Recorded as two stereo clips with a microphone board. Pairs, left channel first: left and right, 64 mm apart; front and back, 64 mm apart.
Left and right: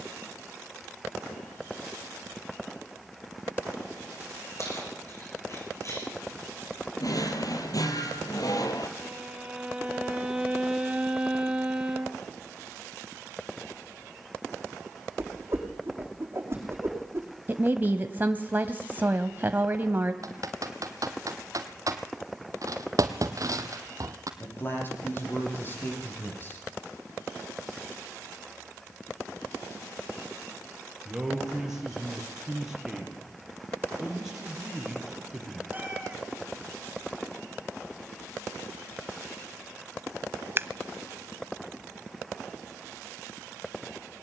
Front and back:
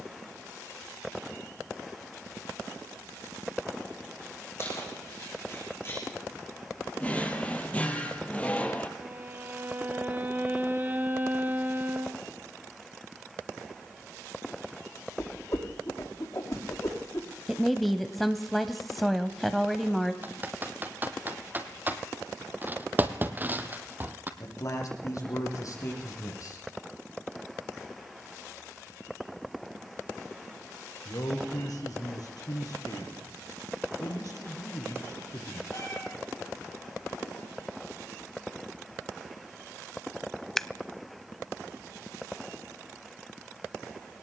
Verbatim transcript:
It may be that some slightest soil had already marred At last these words escaped his lips. Your grace is most communicated. For Mister Green forgive.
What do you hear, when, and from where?
4.6 s keys jangling: 50° left, 9 m
7.0 s a drawer: 70° left, 2 m
9.0 s a violin: 150° right, 1.4 m
15.2 s a whoosh: 40° right, 4.5 m
17.5 s a woman speaking: 85° right, 1.0 m
20.2 s typing on a keyboard: 120° right, 1.5 m
24.4 s a man speaking: 35° left, 7.5 m
31.1 s a man speaking: 10° right, 7 m
35.7 s a cat meowing: 30° right, 8 m
40.6 s scissors: 80° right, 0.6 m